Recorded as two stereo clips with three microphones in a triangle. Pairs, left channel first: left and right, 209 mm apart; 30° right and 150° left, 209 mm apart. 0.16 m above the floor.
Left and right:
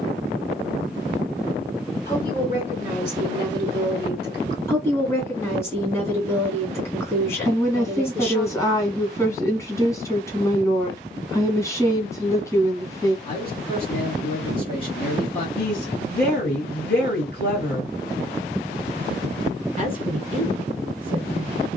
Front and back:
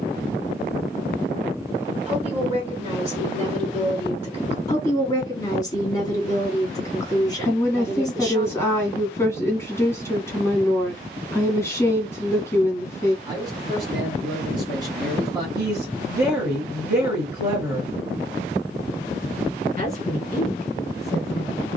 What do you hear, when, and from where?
2.1 s a woman speaking: 95° left, 2 m
4.7 s a woman speaking: 25° left, 1.8 m
7.5 s a woman speaking: 30° left, 1.2 m
13.2 s a man speaking: 110° left, 1.7 m
15.6 s a woman speaking: 85° left, 1.8 m
19.8 s a woman speaking: 85° right, 1.3 m